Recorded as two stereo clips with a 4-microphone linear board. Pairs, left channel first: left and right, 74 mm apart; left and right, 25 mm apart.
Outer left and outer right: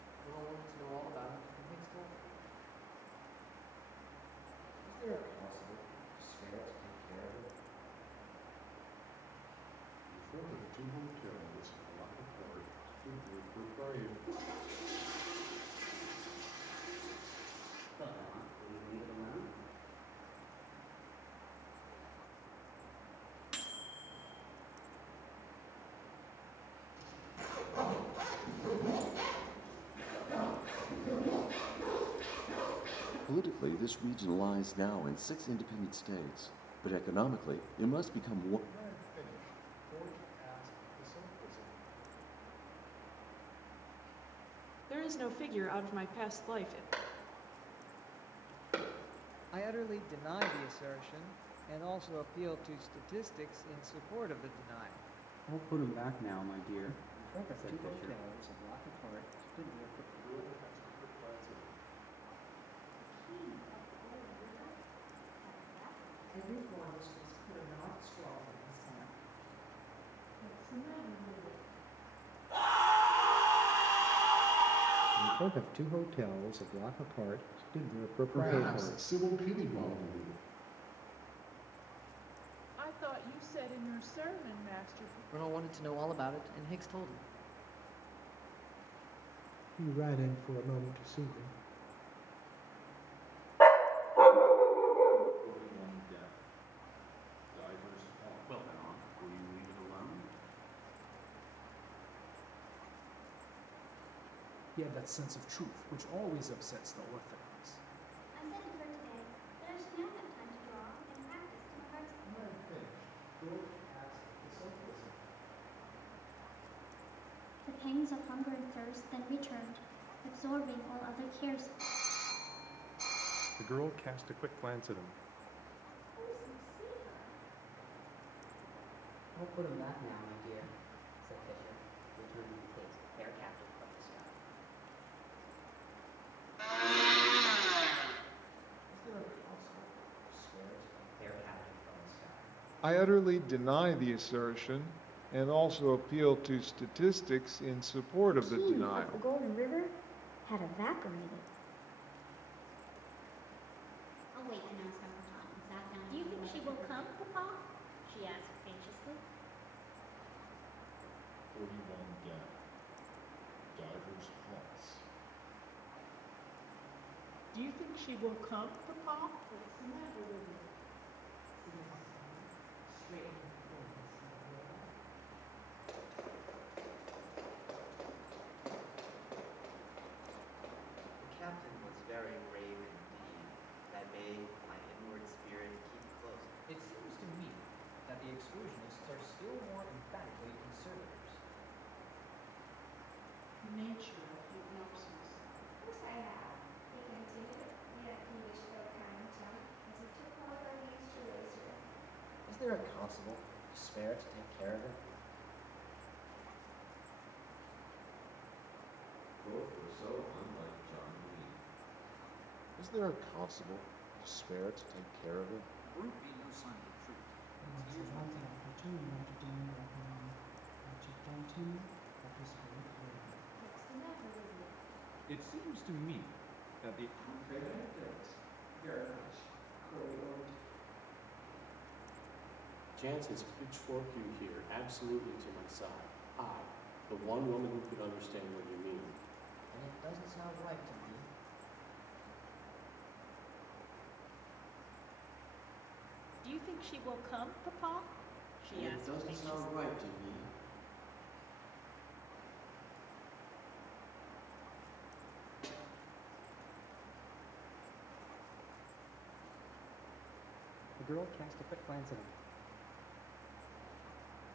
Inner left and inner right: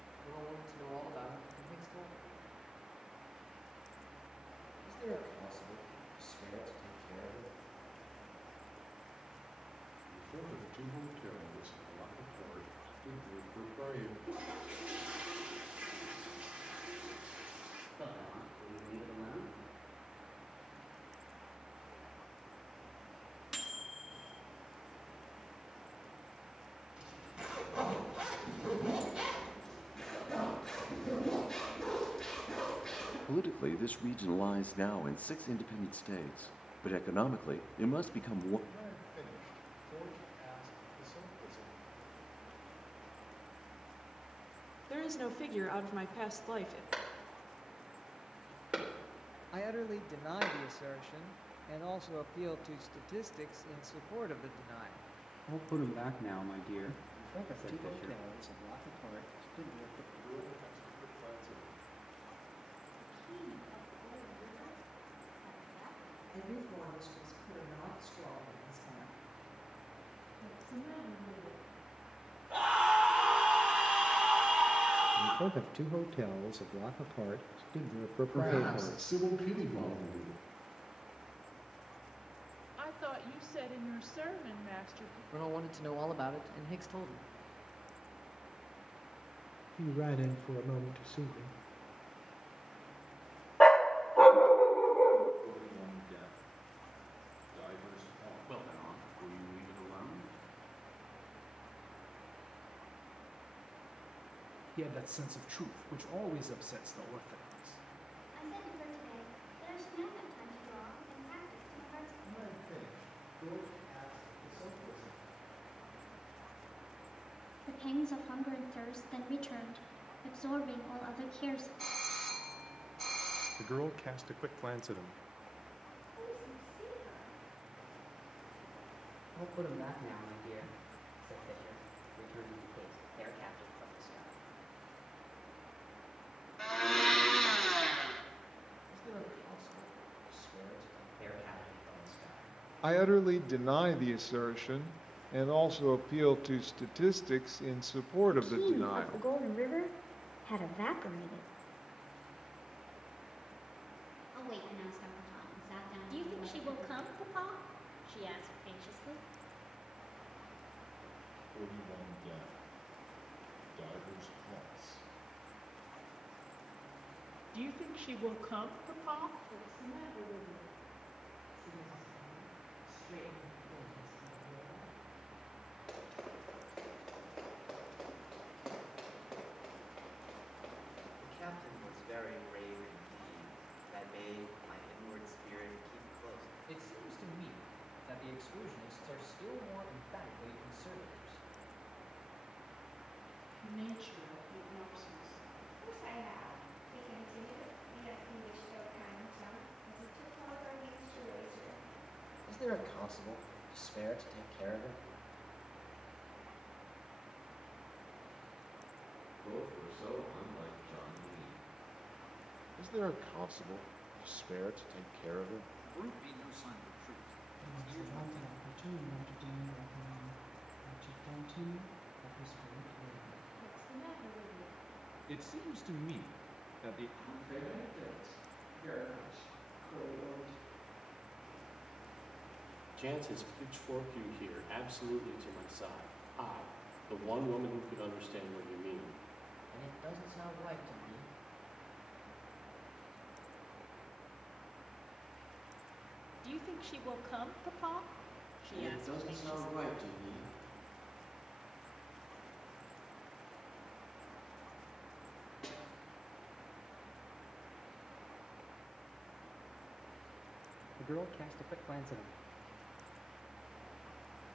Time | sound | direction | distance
0.2 | a man speaking | 15° right (ahead or behind) | 5 m
4.8 | a man speaking | 20° left (ahead or behind) | 7 m
10.1 | a man speaking | 70° right (ahead or behind) | 2.5 m
14.2 | a toilet flushing | 65° right (ahead or behind) | 1.8 m
18.0 | a man speaking | 65° right (ahead or behind) | 3.5 m
23.5 | a microwave | 10° right (ahead or behind) | 1.0 m
27.0 | a zipper | 40° right (ahead or behind) | 3.5 m
29.6 | a zipper | 20° left (ahead or behind) | 9 m
33.3 | a man speaking | 85° left | 0.6 m
38.7 | a man speaking | 25° right (ahead or behind) | 4.5 m
44.9 | a woman speaking | 5° left (ahead or behind) | 1.2 m
46.9 | a clap | 45° right (ahead or behind) | 4 m
49.5 | a man speaking | 10° right (ahead or behind) | 0.5 m
55.5 | a man speaking | 40° left (ahead or behind) | 0.7 m
57.1 | a man speaking | 25° right (ahead or behind) | 1.5 m
60.1 | a man speaking | 50° right (ahead or behind) | 6 m
63.0 | a woman speaking | 30° right (ahead or behind) | 3.5 m
66.3 | a woman speaking | 20° left (ahead or behind) | 8.5 m
70.4 | a woman speaking | 30° right (ahead or behind) | 8.5 m
72.5 | a scream | 60° right (ahead or behind) | 9 m
75.2 | a man speaking | 20° right (ahead or behind) | 0.6 m
78.3 | a man speaking | 5° left (ahead or behind) | 2.5 m
82.8 | a woman speaking | 35° right (ahead or behind) | 0.9 m
85.3 | a man speaking | centre (ahead or behind) | 0.8 m
89.8 | a man speaking | 45° left (ahead or behind) | 0.8 m
93.6 | a dog barking | 35° left (ahead or behind) | 0.6 m
95.4 | a man speaking | 40° right (ahead or behind) | 2.0 m
98.5 | a man speaking | 30° right (ahead or behind) | 4 m
104.8 | a man speaking | 60° right (ahead or behind) | 0.9 m
108.3 | a woman speaking | 5° left (ahead or behind) | 6.5 m
112.2 | a man speaking | 60° right (ahead or behind) | 8.5 m
117.7 | a woman speaking | 35° left (ahead or behind) | 2.5 m
121.8 | a doorbell | 10° left (ahead or behind) | 3.5 m
123.6 | a man speaking | 20° right (ahead or behind) | 0.5 m
125.9 | a woman speaking | 75° right (ahead or behind) | 9 m
129.3 | a man speaking | 70° right (ahead or behind) | 4.5 m
133.2 | a man speaking | 25° right (ahead or behind) | 3.5 m
136.6 | a blender | 5° left (ahead or behind) | 2 m
138.9 | a man speaking | 30° right (ahead or behind) | 5.5 m
141.2 | a man speaking | 40° right (ahead or behind) | 5.5 m
142.8 | a man speaking | 5° right (ahead or behind) | 0.5 m
148.3 | a woman speaking | 50° left (ahead or behind) | 1.2 m
154.3 | a woman speaking | 25° right (ahead or behind) | 5.5 m
156.1 | a woman speaking | 30° right (ahead or behind) | 2 m
161.5 | a man speaking | 10° right (ahead or behind) | 5 m
167.5 | a woman speaking | 60° right (ahead or behind) | 1.6 m
169.5 | a woman speaking | 25° right (ahead or behind) | 3.5 m
175.9 | running footsteps | 5° right (ahead or behind) | 8 m
181.2 | a man speaking | 10° right (ahead or behind) | 4 m
186.7 | a man speaking | 5° left (ahead or behind) | 1.6 m
193.6 | a woman speaking | 20° right (ahead or behind) | 9.5 m
195.8 | a woman speaking | 55° right (ahead or behind) | 8.5 m
202.5 | a man speaking | 30° left (ahead or behind) | 2 m
209.4 | a man speaking | 85° right | 10 m
212.8 | a man speaking | 60° right (ahead or behind) | 0.8 m
215.8 | a man speaking | 50° right (ahead or behind) | 2.5 m
217.6 | a woman speaking | 50° right (ahead or behind) | 4.5 m
223.6 | a woman speaking | 55° right (ahead or behind) | 7 m
225.3 | a man speaking | 25° right (ahead or behind) | 0.7 m
227.2 | a woman speaking | 5° right (ahead or behind) | 9.5 m
233.0 | a man speaking | 60° right (ahead or behind) | 2.5 m
239.7 | a man speaking | 75° right (ahead or behind) | 4 m
246.4 | a woman speaking | 10° right (ahead or behind) | 1.5 m
248.7 | a man speaking | 10° right (ahead or behind) | 8 m
255.6 | a snare drum | centre (ahead or behind) | 3 m
261.0 | a man speaking | 55° left (ahead or behind) | 0.6 m